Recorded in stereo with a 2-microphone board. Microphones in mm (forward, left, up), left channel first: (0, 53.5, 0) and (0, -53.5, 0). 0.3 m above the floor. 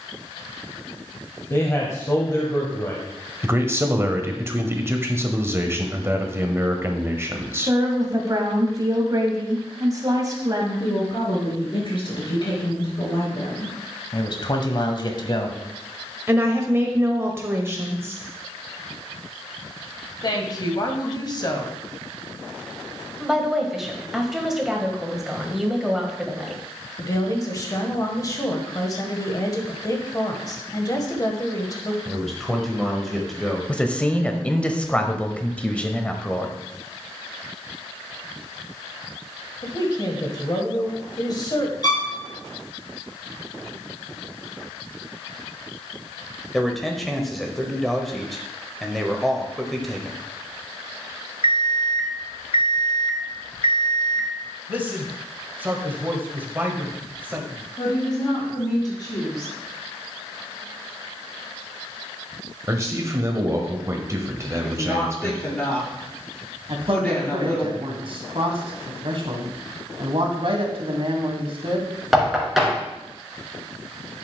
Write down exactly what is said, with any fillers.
They had sold their birthright. A great similarity between the Egyptian civilization and that of the American nations. Serve with a brown veal gravy and sliced lemon. You will probably be interested if you take me into the library. There was twenty miles yet to go. And I have made no alterations. Thank you. I will do so. By the way, Fisher, after Mister Gathercole is gone, you may go out for the night. The buildings are strung along the shore, close under the edge of the thick forest, and just above the reach of the... There was twenty miles yet to go. It was a scene of indescribable confusion and uproar. If we can't get to Romeo, it is certain. There were ten chances at thirty dollars each, and they were all quickly taken. Listen, Sark's voice was vibrant, sudden. But it is not for me to choose. I received from them a welcome quite different to that which I expected. I put in a little once, crossed the threshold, and walked right up to the man where he stood.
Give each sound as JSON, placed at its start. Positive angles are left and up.
{"t": 1.5, "sound": "a man speaking", "side_deg": 25, "distance_m": 1.4}
{"t": 3.4, "sound": "a man speaking", "side_deg": -25, "distance_m": 1.1}
{"t": 7.7, "sound": "a woman speaking", "side_deg": -35, "distance_m": 1.4}
{"t": 10.8, "sound": "a woman speaking", "side_deg": 50, "distance_m": 4.0}
{"t": 14.1, "sound": "a man speaking", "side_deg": 45, "distance_m": 1.4}
{"t": 16.3, "sound": "a woman speaking", "side_deg": -25, "distance_m": 0.9}
{"t": 20.2, "sound": "a woman speaking", "side_deg": 40, "distance_m": 1.6}
{"t": 23.2, "sound": "a woman speaking", "side_deg": -5, "distance_m": 1.8}
{"t": 27.0, "sound": "a woman speaking", "side_deg": 35, "distance_m": 1.7}
{"t": 32.0, "sound": "a man speaking", "side_deg": 5, "distance_m": 1.3}
{"t": 33.7, "sound": "a man speaking", "side_deg": 10, "distance_m": 1.0}
{"t": 39.6, "sound": "a man speaking", "side_deg": 40, "distance_m": 1.6}
{"t": 41.8, "sound": "a violin", "side_deg": 40, "distance_m": 4.5}
{"t": 46.5, "sound": "a man speaking", "side_deg": 0, "distance_m": 1.2}
{"t": 51.4, "sound": "an alarm clock", "side_deg": 60, "distance_m": 0.7}
{"t": 54.7, "sound": "a man speaking", "side_deg": -15, "distance_m": 1.7}
{"t": 57.8, "sound": "a woman speaking", "side_deg": 40, "distance_m": 5.5}
{"t": 62.7, "sound": "a man speaking", "side_deg": -30, "distance_m": 1.2}
{"t": 64.6, "sound": "a woman speaking", "side_deg": 25, "distance_m": 5.0}
{"t": 66.7, "sound": "a man speaking", "side_deg": -55, "distance_m": 1.9}
{"t": 72.1, "sound": "knocking", "side_deg": 0, "distance_m": 3.0}